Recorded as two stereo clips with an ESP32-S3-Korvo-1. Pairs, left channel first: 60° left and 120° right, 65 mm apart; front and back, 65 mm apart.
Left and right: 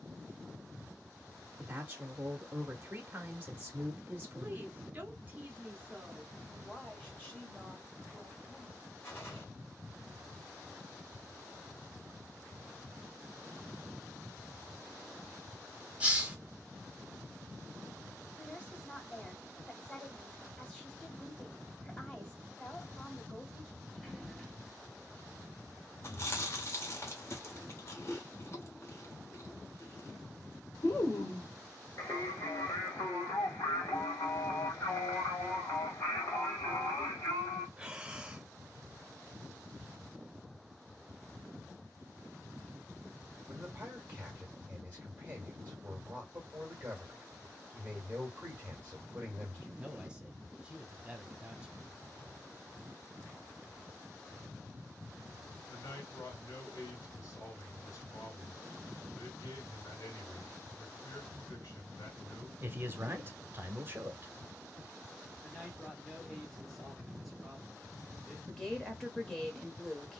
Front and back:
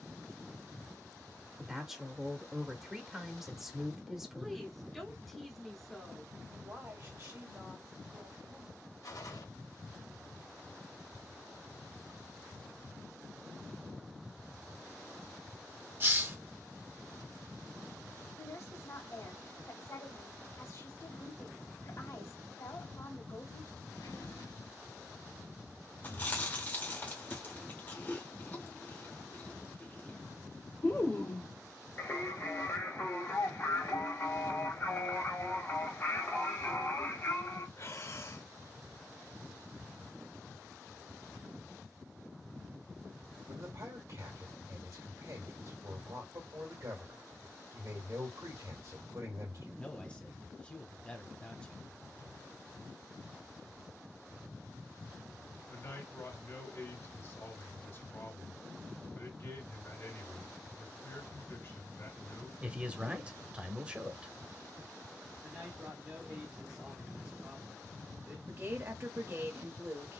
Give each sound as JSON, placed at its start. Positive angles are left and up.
{"t": 1.6, "sound": "a woman speaking", "azimuth_deg": -110, "distance_m": 0.7}
{"t": 4.4, "sound": "a woman speaking", "azimuth_deg": -90, "distance_m": 1.1}
{"t": 6.5, "sound": "a woman speaking", "azimuth_deg": 170, "distance_m": 2.0}
{"t": 9.0, "sound": "a gunshot", "azimuth_deg": 10, "distance_m": 1.6}
{"t": 16.0, "sound": "a hiss", "azimuth_deg": -175, "distance_m": 0.7}
{"t": 18.4, "sound": "a woman speaking", "azimuth_deg": -5, "distance_m": 1.7}
{"t": 23.9, "sound": "a sliding door", "azimuth_deg": -20, "distance_m": 1.4}
{"t": 26.0, "sound": "chewing", "azimuth_deg": 45, "distance_m": 1.3}
{"t": 32.0, "sound": "singing", "azimuth_deg": 55, "distance_m": 1.7}
{"t": 37.8, "sound": "breathing", "azimuth_deg": -45, "distance_m": 0.5}
{"t": 43.5, "sound": "a man speaking", "azimuth_deg": 175, "distance_m": 2.0}
{"t": 49.8, "sound": "a man speaking", "azimuth_deg": -60, "distance_m": 0.9}
{"t": 55.7, "sound": "a man speaking", "azimuth_deg": 45, "distance_m": 2.0}
{"t": 62.6, "sound": "a man speaking", "azimuth_deg": -125, "distance_m": 0.8}
{"t": 65.4, "sound": "a man speaking", "azimuth_deg": 140, "distance_m": 1.0}
{"t": 68.5, "sound": "a woman speaking", "azimuth_deg": 140, "distance_m": 1.2}